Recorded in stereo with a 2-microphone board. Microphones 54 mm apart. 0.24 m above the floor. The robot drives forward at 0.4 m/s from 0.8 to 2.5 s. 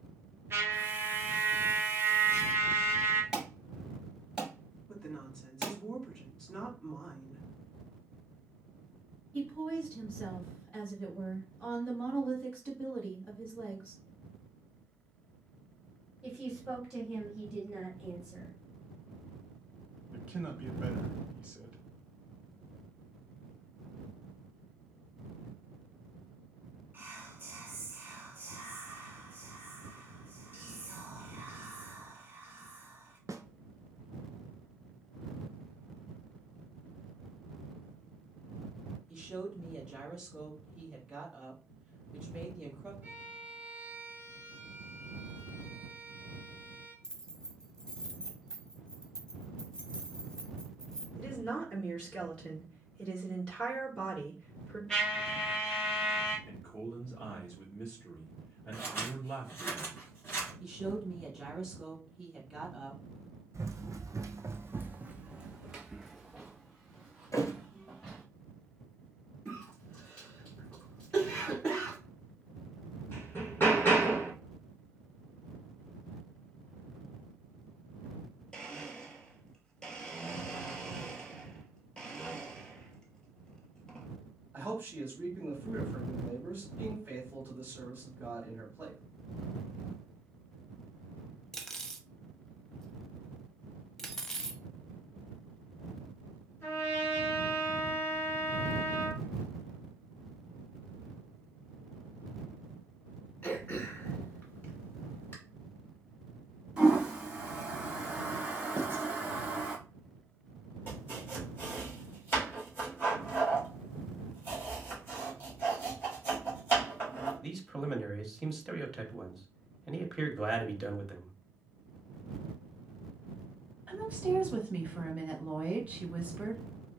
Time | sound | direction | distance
0.5 | a trumpet | 45° right (ahead or behind) | 1.2 m
3.3 | an alarm | 10° right (ahead or behind) | 1.7 m
4.9 | a woman speaking | 10° left (ahead or behind) | 2 m
9.3 | a woman speaking | 20° left (ahead or behind) | 2.5 m
16.2 | a woman speaking | 10° right (ahead or behind) | 1.6 m
20.1 | a man speaking | 20° right (ahead or behind) | 1.3 m
26.9 | whispering | 35° right (ahead or behind) | 1.4 m
33.3 | a snare drum | 75° right (ahead or behind) | 0.6 m
39.1 | a woman speaking | 10° right (ahead or behind) | 2 m
43.0 | a violin | 30° right (ahead or behind) | 1.5 m
47.0 | keys jangling | 10° left (ahead or behind) | 0.7 m
51.2 | a woman speaking | 15° left (ahead or behind) | 3 m
54.9 | a trumpet | 10° left (ahead or behind) | 2 m
56.5 | a man speaking | 15° left (ahead or behind) | 3 m
58.7 | scissors | 35° left (ahead or behind) | 2.5 m
60.6 | a woman speaking | 10° right (ahead or behind) | 1.4 m
63.5 | running footsteps | 60° right (ahead or behind) | 0.6 m
67.3 | a thud | 65° left (ahead or behind) | 0.9 m
69.5 | a cough | 15° left (ahead or behind) | 3 m
73.1 | hammering | 35° left (ahead or behind) | 3 m
78.5 | a blender | 15° left (ahead or behind) | 1.0 m
84.5 | a man speaking | 30° right (ahead or behind) | 1.3 m
91.5 | cutlery clinking | 5° left (ahead or behind) | 0.5 m
96.6 | a trumpet | 40° left (ahead or behind) | 2.5 m
103.4 | throat clearing | 30° left (ahead or behind) | 1.4 m
106.8 | a toilet flushing | 15° right (ahead or behind) | 1.4 m
108.8 | writing | 40° right (ahead or behind) | 0.7 m
110.9 | chopping | 30° left (ahead or behind) | 3 m
117.4 | a man speaking | centre (ahead or behind) | 0.9 m
123.9 | a woman speaking | 25° right (ahead or behind) | 1.2 m